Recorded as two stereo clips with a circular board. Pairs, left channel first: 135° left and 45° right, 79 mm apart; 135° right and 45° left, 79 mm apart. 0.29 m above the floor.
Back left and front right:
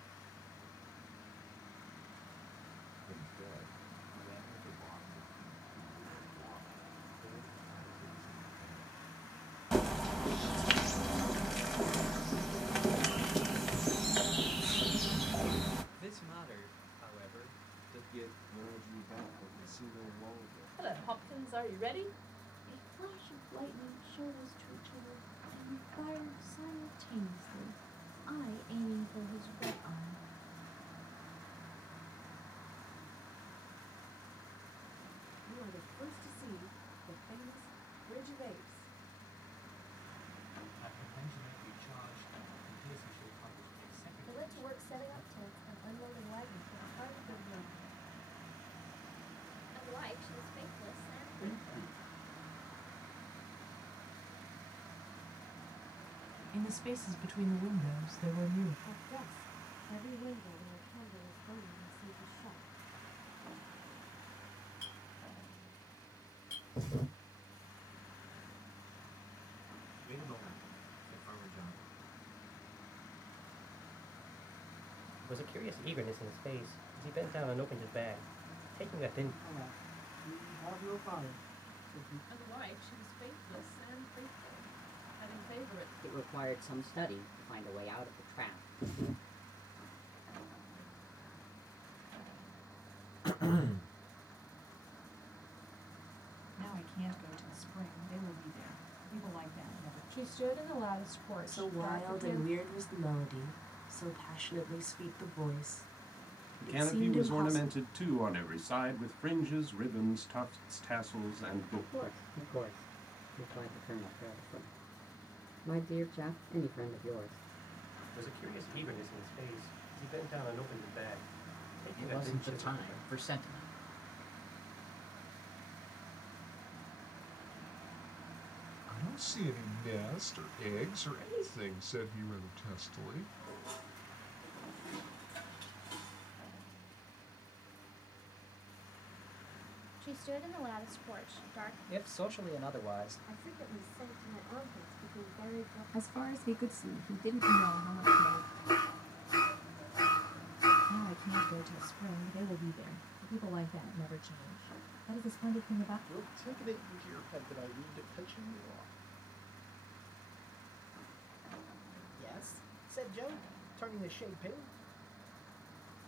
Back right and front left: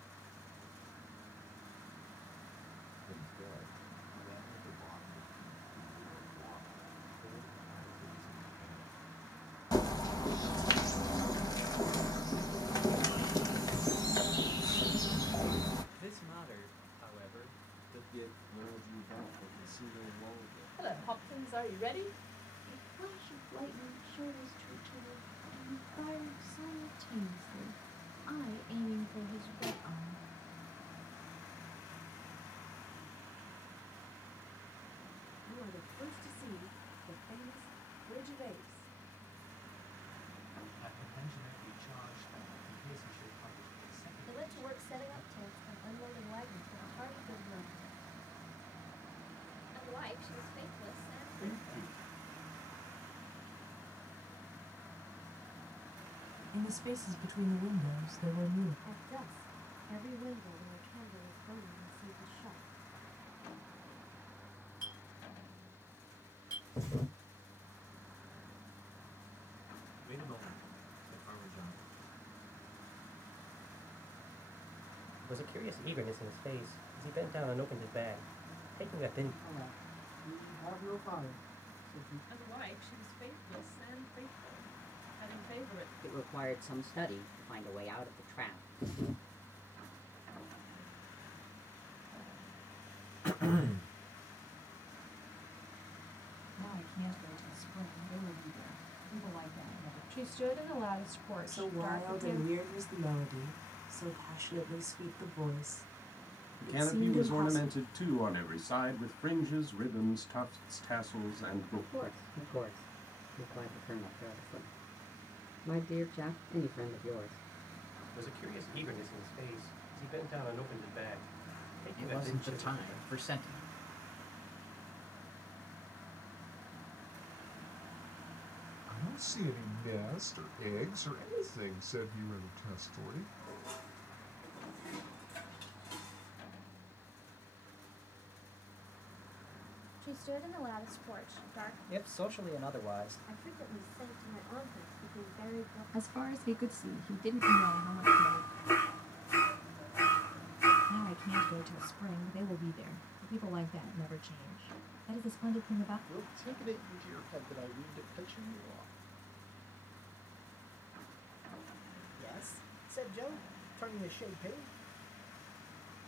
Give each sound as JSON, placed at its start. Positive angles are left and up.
{"t": 3.1, "sound": "a man speaking", "azimuth_deg": -100, "distance_m": 1.6}
{"t": 9.7, "sound": "a bird", "azimuth_deg": -140, "distance_m": 1.0}
{"t": 15.9, "sound": "a man speaking", "azimuth_deg": -145, "distance_m": 1.0}
{"t": 18.1, "sound": "a man speaking", "azimuth_deg": -150, "distance_m": 2.0}
{"t": 20.8, "sound": "a woman speaking", "azimuth_deg": -95, "distance_m": 1.6}
{"t": 22.7, "sound": "a woman speaking", "azimuth_deg": 180, "distance_m": 3.5}
{"t": 29.6, "sound": "knocking", "azimuth_deg": -170, "distance_m": 4.0}
{"t": 35.5, "sound": "a woman speaking", "azimuth_deg": 180, "distance_m": 1.2}
{"t": 40.8, "sound": "a man speaking", "azimuth_deg": -165, "distance_m": 3.5}
{"t": 44.3, "sound": "a woman speaking", "azimuth_deg": 140, "distance_m": 1.4}
{"t": 49.7, "sound": "a woman speaking", "azimuth_deg": 175, "distance_m": 1.3}
{"t": 51.4, "sound": "a man speaking", "azimuth_deg": 160, "distance_m": 3.0}
{"t": 56.5, "sound": "a woman speaking", "azimuth_deg": 25, "distance_m": 1.3}
{"t": 58.9, "sound": "a woman speaking", "azimuth_deg": 125, "distance_m": 1.3}
{"t": 64.8, "sound": "a clink", "azimuth_deg": -170, "distance_m": 2.5}
{"t": 66.7, "sound": "a thud", "azimuth_deg": 175, "distance_m": 2.5}
{"t": 70.0, "sound": "a man speaking", "azimuth_deg": -170, "distance_m": 3.5}
{"t": 75.2, "sound": "a man speaking", "azimuth_deg": 10, "distance_m": 1.1}
{"t": 79.4, "sound": "a man speaking", "azimuth_deg": -160, "distance_m": 2.0}
{"t": 82.3, "sound": "a woman speaking", "azimuth_deg": 175, "distance_m": 4.0}
{"t": 86.0, "sound": "a man speaking", "azimuth_deg": 165, "distance_m": 3.0}
{"t": 88.8, "sound": "a thud", "azimuth_deg": -175, "distance_m": 2.5}
{"t": 93.2, "sound": "throat clearing", "azimuth_deg": 165, "distance_m": 2.5}
{"t": 96.6, "sound": "a woman speaking", "azimuth_deg": -135, "distance_m": 2.0}
{"t": 100.1, "sound": "a woman speaking", "azimuth_deg": 165, "distance_m": 2.5}
{"t": 101.5, "sound": "a woman speaking", "azimuth_deg": 55, "distance_m": 1.1}
{"t": 106.6, "sound": "a man speaking", "azimuth_deg": -125, "distance_m": 1.6}
{"t": 111.9, "sound": "a man speaking", "azimuth_deg": 165, "distance_m": 3.0}
{"t": 118.1, "sound": "a man speaking", "azimuth_deg": 180, "distance_m": 2.0}
{"t": 122.0, "sound": "a man speaking", "azimuth_deg": 175, "distance_m": 3.0}
{"t": 128.9, "sound": "a man speaking", "azimuth_deg": 35, "distance_m": 1.2}
{"t": 133.4, "sound": "dishes clattering", "azimuth_deg": 175, "distance_m": 3.5}
{"t": 140.0, "sound": "a woman speaking", "azimuth_deg": -135, "distance_m": 1.2}
{"t": 141.9, "sound": "a man speaking", "azimuth_deg": -165, "distance_m": 1.0}
{"t": 143.3, "sound": "a woman speaking", "azimuth_deg": -65, "distance_m": 1.3}
{"t": 145.9, "sound": "a woman speaking", "azimuth_deg": 120, "distance_m": 1.5}
{"t": 147.4, "sound": "hammering", "azimuth_deg": 170, "distance_m": 1.1}
{"t": 150.9, "sound": "a woman speaking", "azimuth_deg": 155, "distance_m": 2.5}
{"t": 156.1, "sound": "a man speaking", "azimuth_deg": 0, "distance_m": 1.3}
{"t": 162.2, "sound": "a man speaking", "azimuth_deg": -170, "distance_m": 1.0}